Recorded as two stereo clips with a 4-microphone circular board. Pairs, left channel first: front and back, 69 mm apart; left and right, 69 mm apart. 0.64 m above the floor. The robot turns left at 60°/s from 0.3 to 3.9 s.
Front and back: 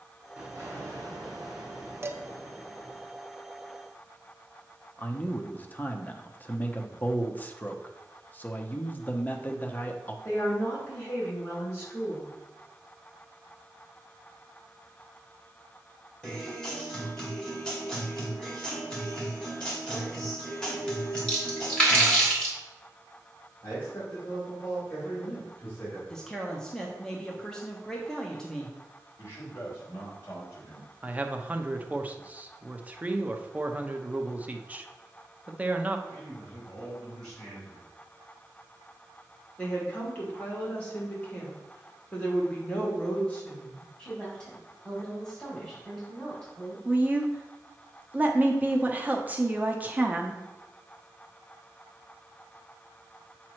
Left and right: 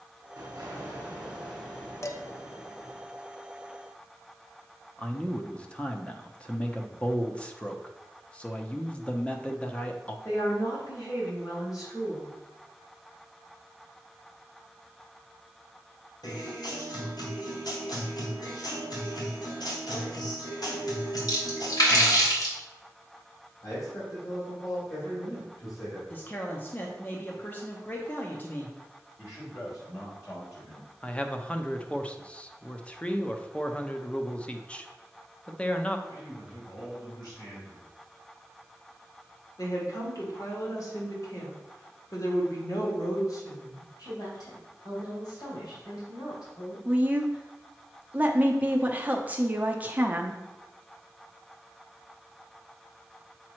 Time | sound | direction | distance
0.4 | an explosion | 110° right | 2 m
2.0 | dishes clattering | 135° left | 0.6 m
5.0 | a man speaking | 35° left | 0.7 m
10.2 | a woman speaking | 55° left | 3 m
16.2 | a guitar | 80° left | 1.8 m
21.2 | a splash | 75° left | 2 m
23.6 | a man speaking | 55° left | 3.5 m
26.1 | a man speaking | 70° left | 0.8 m
29.2 | a man speaking | 50° left | 3 m
31.0 | a man speaking | 145° left | 0.5 m
36.1 | a man speaking | 55° left | 3.5 m
39.6 | a woman speaking | 65° left | 2.0 m
44.0 | a woman speaking | 65° left | 3.5 m
46.9 | a woman speaking | 135° right | 0.8 m